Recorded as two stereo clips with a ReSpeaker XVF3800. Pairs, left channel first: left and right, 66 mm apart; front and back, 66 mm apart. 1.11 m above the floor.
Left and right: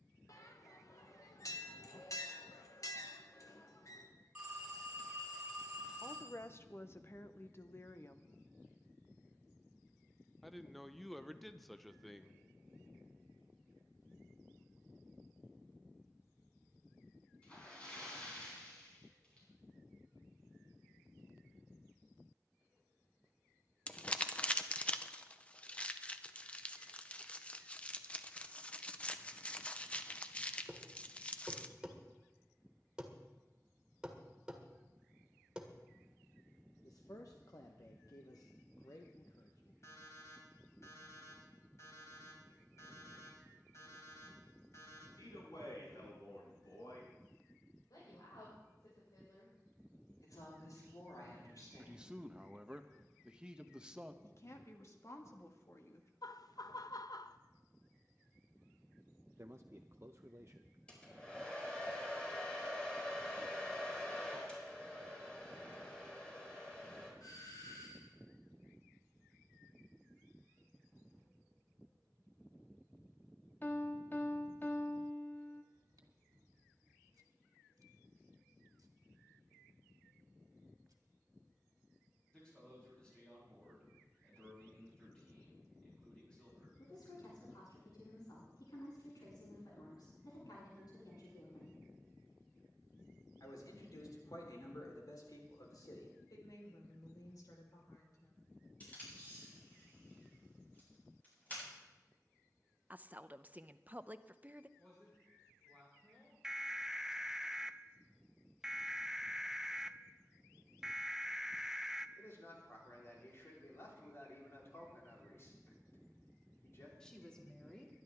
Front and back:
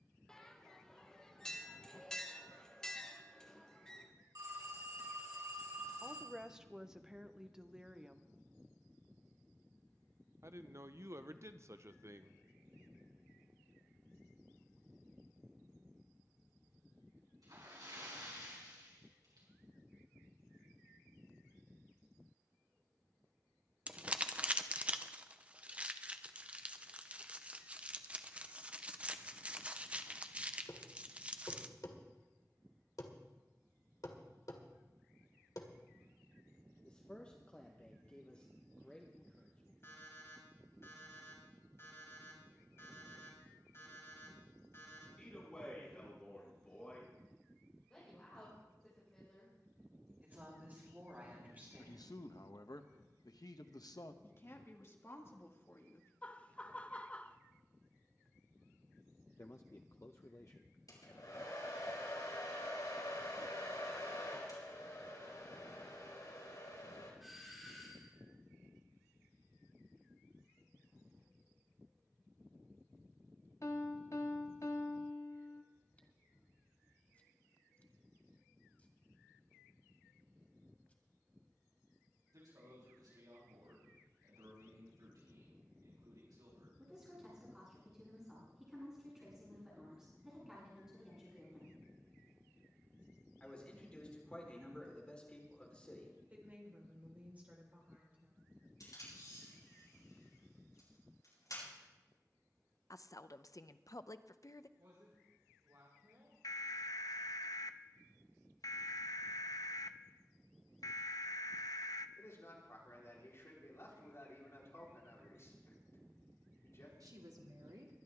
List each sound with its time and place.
0.3 s a bell: 80° left, 1.2 m
4.3 s a phone ringing: 170° right, 5.5 m
6.0 s a woman speaking: 105° left, 0.8 m
10.4 s a man speaking: straight behind, 0.7 m
17.4 s a splash: 160° left, 5.5 m
23.9 s crumpling: 135° left, 0.6 m
30.7 s a thud: 15° right, 1.7 m
36.8 s a man speaking: 70° left, 1.0 m
39.8 s an alarm clock: 50° left, 4 m
45.2 s a man speaking: 80° left, 8.5 m
47.9 s a woman speaking: 75° left, 5.5 m
50.2 s a woman speaking: 115° left, 8.5 m
51.8 s a man speaking: 15° right, 1.0 m
54.2 s a woman speaking: 45° left, 1.7 m
56.2 s laughter: 70° left, 0.7 m
59.4 s a man speaking: 40° right, 0.6 m
60.9 s a hair dryer: 15° left, 4 m
67.2 s a doorbell: 95° left, 3.5 m
73.6 s a piano: 30° left, 0.9 m
75.7 s chewing: 65° right, 1.7 m
82.3 s a man speaking: 165° left, 9 m
86.8 s a woman speaking: 100° left, 8.5 m
93.4 s a man speaking: 75° left, 4 m
96.3 s a woman speaking: 115° left, 4 m
98.8 s tape being pulled: 25° left, 9 m
102.9 s a woman speaking: 25° right, 0.6 m
104.8 s a man speaking: 170° left, 4 m
106.4 s an alarm: 10° right, 0.6 m
112.2 s a man speaking: 45° left, 4 m
117.0 s a woman speaking: 165° left, 2.5 m